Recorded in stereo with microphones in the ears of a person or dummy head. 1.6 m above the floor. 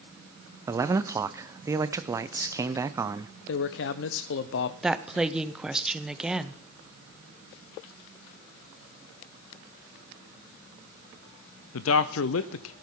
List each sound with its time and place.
0.7 s a man speaking: 20° right (ahead or behind), 0.5 m
3.5 s a man speaking: 70° left (ahead or behind), 0.7 m
4.8 s a woman speaking: 5° right (ahead or behind), 0.6 m
11.7 s a man speaking: 75° left (ahead or behind), 0.6 m